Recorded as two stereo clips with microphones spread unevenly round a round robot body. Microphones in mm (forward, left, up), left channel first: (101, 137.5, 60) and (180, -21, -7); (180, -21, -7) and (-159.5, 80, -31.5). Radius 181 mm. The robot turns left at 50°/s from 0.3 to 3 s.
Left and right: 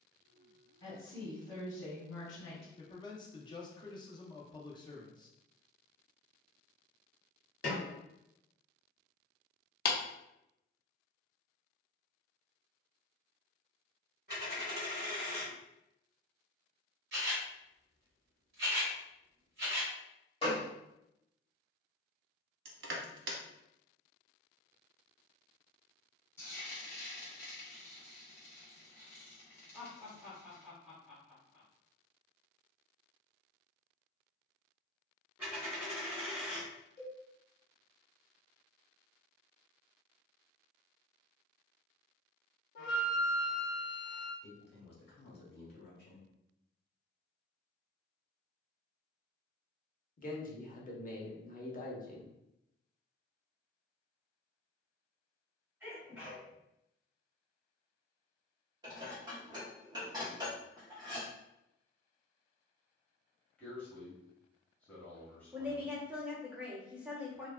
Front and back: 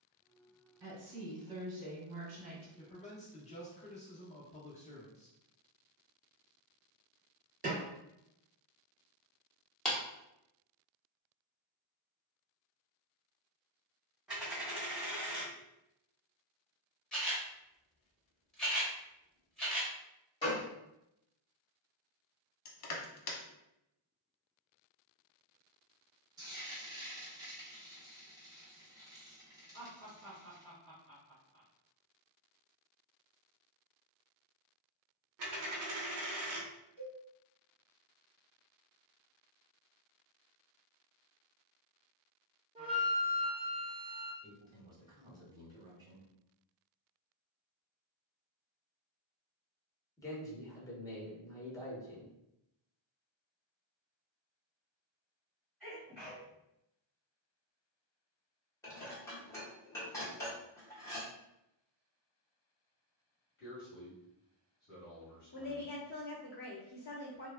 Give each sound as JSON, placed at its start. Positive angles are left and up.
{"t": 0.8, "sound": "a woman speaking", "azimuth_deg": -175, "distance_m": 1.5}
{"t": 2.8, "sound": "a man speaking", "azimuth_deg": 40, "distance_m": 0.6}
{"t": 7.6, "sound": "a snare drum", "azimuth_deg": 115, "distance_m": 1.4}
{"t": 9.8, "sound": "a clap", "azimuth_deg": 75, "distance_m": 0.7}
{"t": 14.3, "sound": "a dropped coin", "azimuth_deg": -110, "distance_m": 1.1}
{"t": 17.1, "sound": "a camera shutter", "azimuth_deg": -105, "distance_m": 0.6}
{"t": 20.4, "sound": "a gunshot", "azimuth_deg": 45, "distance_m": 1.3}
{"t": 22.6, "sound": "crushing", "azimuth_deg": -50, "distance_m": 0.6}
{"t": 26.4, "sound": "frying", "azimuth_deg": -135, "distance_m": 0.6}
{"t": 29.7, "sound": "laughter", "azimuth_deg": -90, "distance_m": 1.2}
{"t": 35.4, "sound": "a dropped coin", "azimuth_deg": -145, "distance_m": 0.6}
{"t": 37.0, "sound": "a cowbell", "azimuth_deg": 80, "distance_m": 1.5}
{"t": 42.8, "sound": "a flute", "azimuth_deg": 100, "distance_m": 0.8}
{"t": 44.4, "sound": "a man speaking", "azimuth_deg": 90, "distance_m": 1.3}
{"t": 50.2, "sound": "a man speaking", "azimuth_deg": 65, "distance_m": 0.9}
{"t": 55.8, "sound": "a sneeze", "azimuth_deg": -110, "distance_m": 1.6}
{"t": 58.8, "sound": "dishes clattering", "azimuth_deg": -100, "distance_m": 0.7}
{"t": 63.6, "sound": "a man speaking", "azimuth_deg": 0, "distance_m": 1.4}
{"t": 65.5, "sound": "a woman speaking", "azimuth_deg": -55, "distance_m": 0.8}